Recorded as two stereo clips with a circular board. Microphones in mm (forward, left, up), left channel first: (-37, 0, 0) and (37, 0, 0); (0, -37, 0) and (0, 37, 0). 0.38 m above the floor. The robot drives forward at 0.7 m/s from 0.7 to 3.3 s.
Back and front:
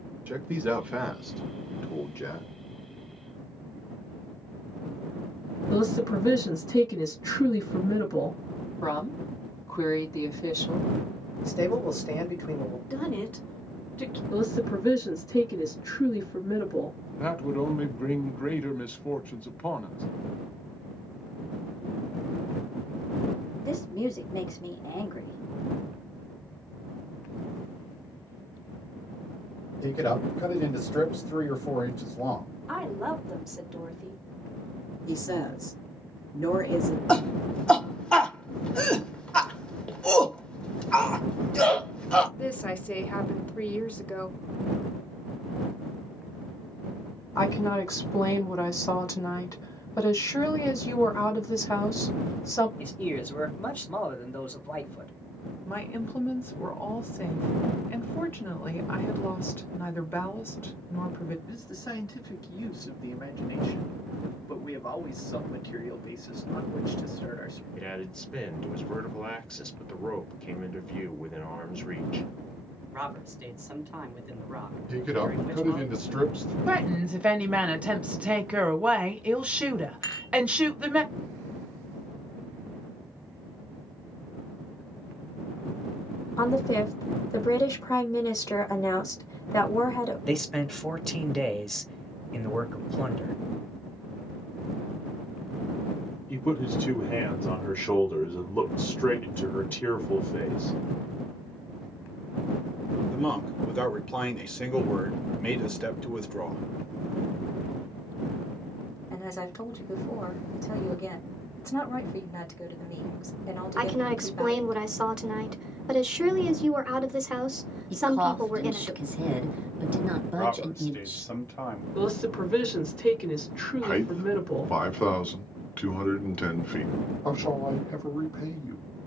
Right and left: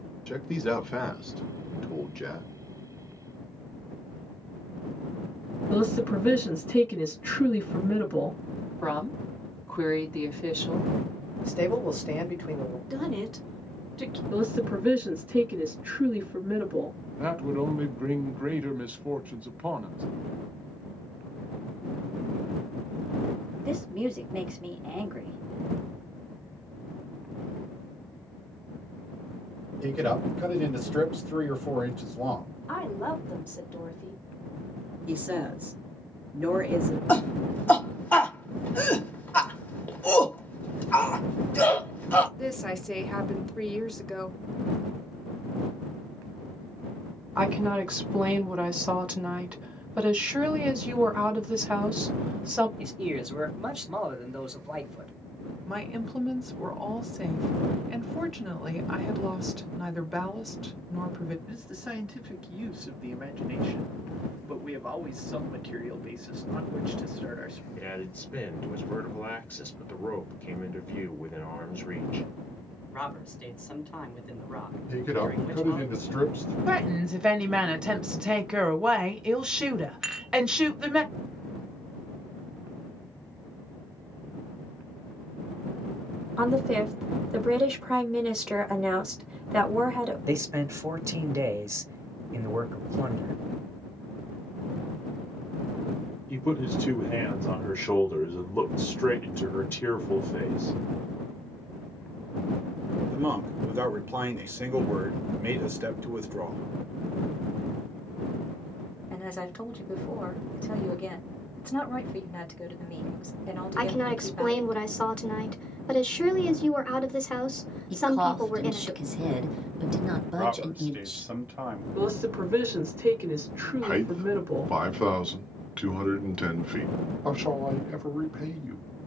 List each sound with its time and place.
0.3 s a man speaking: 15° right, 0.9 m; by 2.5 s 175° right, 1.2 m
5.7 s a woman speaking: 155° right, 3 m
8.8 s a woman speaking: 155° right, 2 m
11.4 s a man speaking: 150° right, 2.0 m
12.9 s a woman speaking: 175° left, 1.1 m
14.3 s a woman speaking: 160° left, 2.5 m
17.2 s a man speaking: 135° left, 0.9 m
23.6 s a woman speaking: 165° left, 2 m
29.8 s a man speaking: 175° left, 2.5 m
32.7 s a woman speaking: 80° right, 1.3 m
35.1 s a woman speaking: 160° left, 2.5 m
37.1 s a shout: 125° right, 0.8 m
42.4 s a woman speaking: 170° right, 0.8 m
47.4 s a woman speaking: 160° left, 2 m
52.8 s a man speaking: 160° left, 1.3 m
55.7 s a woman speaking: straight behind, 0.9 m
61.5 s a man speaking: 165° left, 2 m
67.8 s a man speaking: 120° right, 1.3 m
72.9 s a man speaking: 45° right, 1.3 m
74.9 s a man speaking: 65° right, 1.5 m
76.7 s a woman speaking: 35° left, 1.0 m
80.0 s dishes clattering: 175° left, 1.0 m
86.4 s a woman speaking: 170° left, 2.5 m
90.3 s a man speaking: 95° left, 1.1 m
96.3 s a man speaking: 135° right, 1.4 m
103.1 s a man speaking: 110° left, 1.1 m
109.1 s a woman speaking: 155° right, 1.8 m
113.8 s a woman speaking: 60° right, 0.8 m
117.9 s a woman speaking: 25° left, 1.0 m
120.4 s a man speaking: 145° left, 1.7 m
122.0 s a woman speaking: 115° left, 1.6 m
123.8 s a man speaking: 145° left, 1.1 m
127.2 s a man speaking: 170° left, 1.7 m